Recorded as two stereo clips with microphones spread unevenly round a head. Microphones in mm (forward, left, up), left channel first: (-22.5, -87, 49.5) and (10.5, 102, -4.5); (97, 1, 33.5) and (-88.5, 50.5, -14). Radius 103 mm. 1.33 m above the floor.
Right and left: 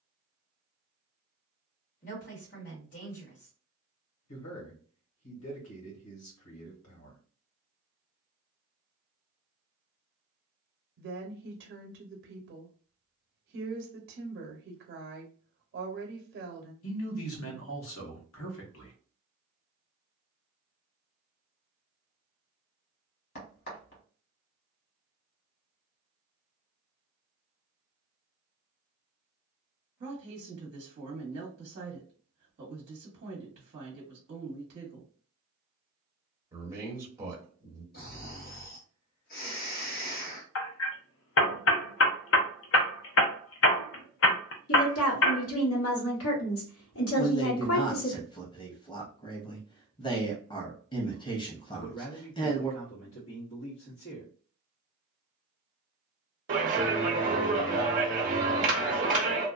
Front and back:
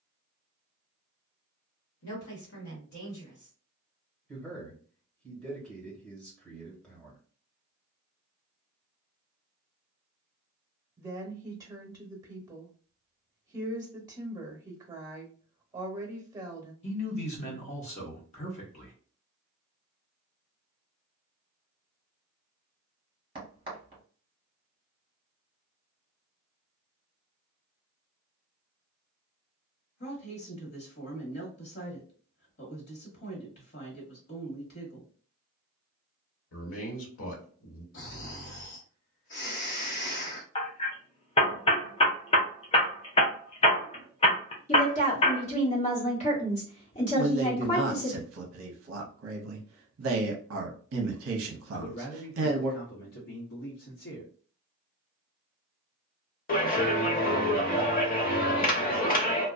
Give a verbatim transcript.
No place for men. Dangerous. To her, he dedicated his creative power. Then he turned to the people. "Here is the timber," he cried, "already felled." He knew these men also perfectly. Trot hastened to this form and knelt beside it, but was disappointed to find it was only Tiggle. It remains but He looked out from between the muslin curtains until when he had quite not, dis- said Flippity Flop gravely. They are imitation clowns. Would rather you take and the were- compliment of being believed sincere.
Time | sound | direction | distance
2.0 | a woman speaking | 55° right | 1.2 m
4.3 | a man speaking | 105° right | 1.4 m
11.0 | a woman speaking | 100° left | 0.7 m
16.8 | a man speaking | 75° right | 1.0 m
23.4 | a crack | 125° right | 1.6 m
30.0 | a woman speaking | 20° left | 1.0 m
36.5 | a man speaking | 5° left | 1.1 m
37.9 | snoring | 55° right | 1.0 m
40.5 | hammering | 75° right | 0.5 m
44.7 | a woman speaking | 75° right | 1.2 m
47.2 | a man speaking | 170° right | 0.6 m
51.7 | a man speaking | 45° right | 0.9 m
56.5 | a clap | 35° left | 0.8 m